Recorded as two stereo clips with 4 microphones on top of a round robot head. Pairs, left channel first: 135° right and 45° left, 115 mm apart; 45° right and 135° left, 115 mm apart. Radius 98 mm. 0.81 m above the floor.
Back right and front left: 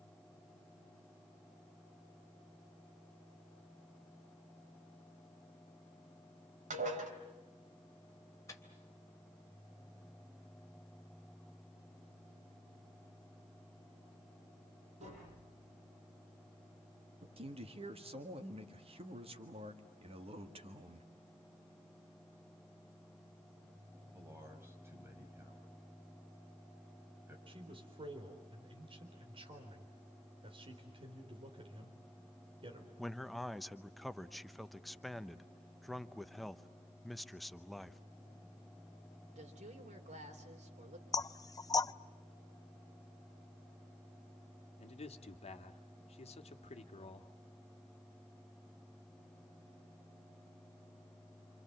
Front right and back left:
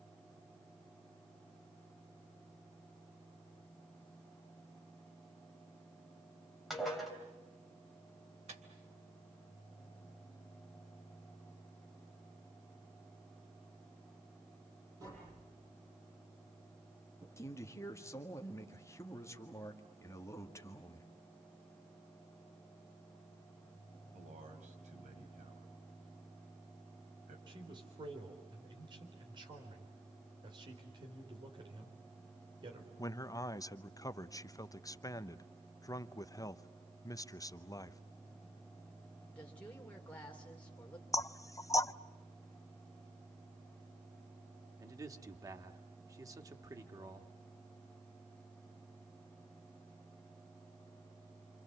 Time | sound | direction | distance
6.7 | dishes clattering | 45° left | 3 m
8.5 | a microwave | 160° left | 3 m
15.0 | tapping | 70° left | 9 m
17.4 | a man speaking | 20° left | 2 m
24.1 | a man speaking | 115° left | 4.5 m
27.5 | a man speaking | 85° left | 4 m
33.0 | a man speaking | 45° right | 1.0 m
39.3 | a woman speaking | 35° left | 3.5 m
41.1 | knocking | 95° right | 0.6 m
44.8 | a man speaking | 165° right | 1.8 m